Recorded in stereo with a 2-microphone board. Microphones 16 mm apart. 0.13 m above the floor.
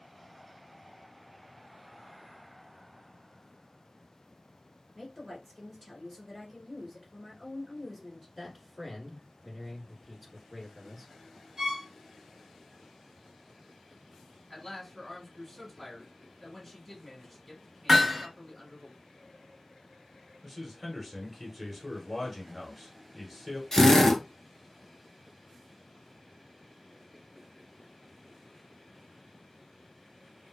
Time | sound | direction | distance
5.0 | a woman speaking | 20° right (ahead or behind) | 1.6 m
8.4 | a man speaking | 10° right (ahead or behind) | 1.4 m
11.6 | a violin | 50° right (ahead or behind) | 2 m
14.5 | a man speaking | 5° right (ahead or behind) | 2.0 m
17.9 | hammering | 25° right (ahead or behind) | 1.1 m
20.4 | a man speaking | 5° right (ahead or behind) | 1.0 m
23.7 | a drill | 35° left (ahead or behind) | 0.7 m